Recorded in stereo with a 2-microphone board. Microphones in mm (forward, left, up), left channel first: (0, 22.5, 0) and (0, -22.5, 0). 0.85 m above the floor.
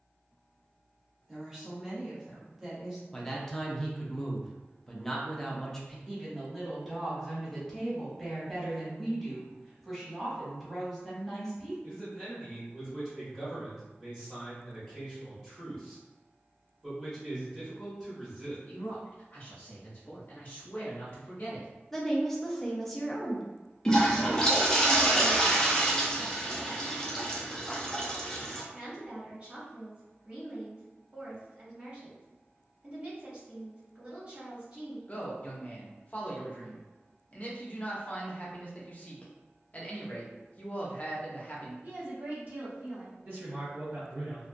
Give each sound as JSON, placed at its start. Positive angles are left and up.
{"t": 1.3, "sound": "a woman speaking", "side_deg": -10, "distance_m": 0.9}
{"t": 3.1, "sound": "a man speaking", "side_deg": 10, "distance_m": 0.5}
{"t": 6.1, "sound": "a woman speaking", "side_deg": 5, "distance_m": 1.2}
{"t": 11.8, "sound": "a man speaking", "side_deg": -5, "distance_m": 1.0}
{"t": 18.7, "sound": "a man speaking", "side_deg": 30, "distance_m": 0.9}
{"t": 21.9, "sound": "a woman speaking", "side_deg": 5, "distance_m": 0.6}
{"t": 23.9, "sound": "a toilet flushing", "side_deg": 15, "distance_m": 0.5}
{"t": 28.7, "sound": "a woman speaking", "side_deg": -25, "distance_m": 1.3}
{"t": 35.1, "sound": "a man speaking", "side_deg": 35, "distance_m": 0.7}
{"t": 41.8, "sound": "a woman speaking", "side_deg": -40, "distance_m": 1.3}
{"t": 43.2, "sound": "a man speaking", "side_deg": -40, "distance_m": 0.7}